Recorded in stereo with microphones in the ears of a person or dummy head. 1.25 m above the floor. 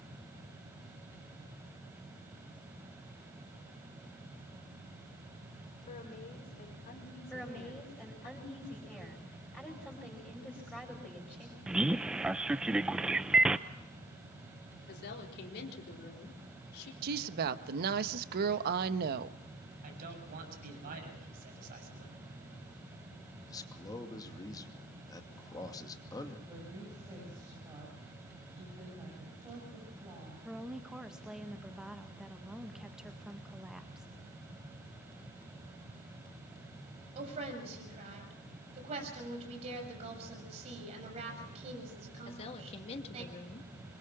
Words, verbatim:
Her amaze and uneasy air added something indescribably enchanting. Dit à ceux qui l'écoutaient. Azella came into the room. She, She's about the nicest girl I know. I don't want to be invited, he said decisively. This globe is reason. That cross is unreal. Her only course lay in the bravado that alone kept her from collapse. "O friends," he cried, "the quest on which we dared the gulfs of the sea and the wrath of kings has come." Azella came into the room.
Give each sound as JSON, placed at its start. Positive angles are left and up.
{"t": 5.9, "sound": "a woman speaking", "side_deg": 40, "distance_m": 3.5}
{"t": 7.3, "sound": "a woman speaking", "side_deg": 10, "distance_m": 5.5}
{"t": 11.7, "sound": "a man speaking", "side_deg": -10, "distance_m": 0.5}
{"t": 14.9, "sound": "a woman speaking", "side_deg": 55, "distance_m": 4.0}
{"t": 17.0, "sound": "a woman speaking", "side_deg": -65, "distance_m": 1.1}
{"t": 19.8, "sound": "a man speaking", "side_deg": -55, "distance_m": 7.0}
{"t": 23.5, "sound": "a man speaking", "side_deg": 15, "distance_m": 2.5}
{"t": 26.5, "sound": "a woman speaking", "side_deg": -25, "distance_m": 7.0}
{"t": 30.4, "sound": "a woman speaking", "side_deg": 0, "distance_m": 1.7}
{"t": 37.1, "sound": "a woman speaking", "side_deg": -40, "distance_m": 6.5}
{"t": 42.2, "sound": "a woman speaking", "side_deg": 30, "distance_m": 2.0}